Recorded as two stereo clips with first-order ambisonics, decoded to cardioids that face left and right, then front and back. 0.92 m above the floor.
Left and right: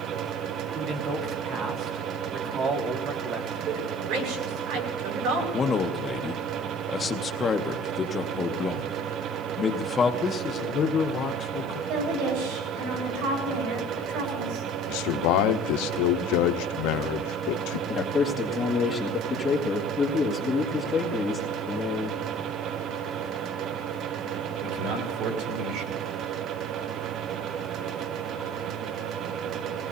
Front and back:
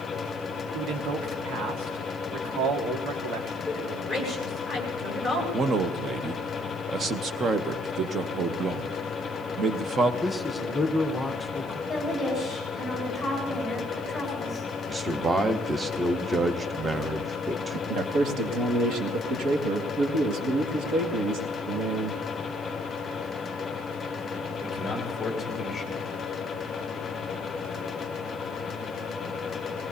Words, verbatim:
We didn't go for the past. Recall old recollections. Good gracious, I don't know. One old lady, a subscriber to the Drapeau Blanc, made the foul. This is liver watchful. Fill the dish, and on the top layer, truffles. Survived the still judged marriage, but to our first examination of the draper reveals beneath his draperies the man. We cannot afford to finish.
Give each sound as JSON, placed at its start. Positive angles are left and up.
{"t": 0.7, "sound": "a man speaking", "azimuth_deg": -145, "distance_m": 1.7}
{"t": 3.7, "sound": "a woman speaking", "azimuth_deg": -100, "distance_m": 7.0}
{"t": 5.5, "sound": "a man speaking", "azimuth_deg": 140, "distance_m": 0.8}
{"t": 10.2, "sound": "a man speaking", "azimuth_deg": 85, "distance_m": 1.0}
{"t": 11.9, "sound": "a woman speaking", "azimuth_deg": -85, "distance_m": 7.5}
{"t": 14.9, "sound": "a man speaking", "azimuth_deg": 100, "distance_m": 1.0}
{"t": 17.9, "sound": "a man speaking", "azimuth_deg": 160, "distance_m": 1.8}
{"t": 24.6, "sound": "a man speaking", "azimuth_deg": -90, "distance_m": 3.5}